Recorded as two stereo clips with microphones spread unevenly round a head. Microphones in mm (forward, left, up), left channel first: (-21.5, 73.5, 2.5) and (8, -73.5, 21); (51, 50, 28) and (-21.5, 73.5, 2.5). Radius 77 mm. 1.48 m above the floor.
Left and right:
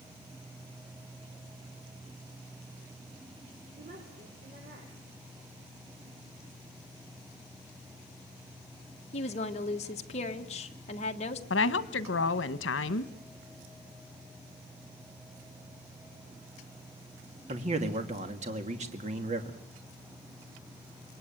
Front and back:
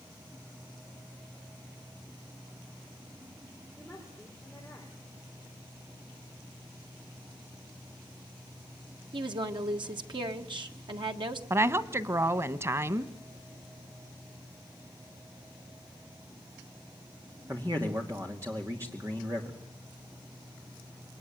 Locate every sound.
3.7 s a woman speaking: 110° right, 6.5 m
9.1 s a woman speaking: 150° left, 1.6 m
11.5 s a woman speaking: 105° left, 1.2 m
17.5 s a man speaking: 125° right, 2.5 m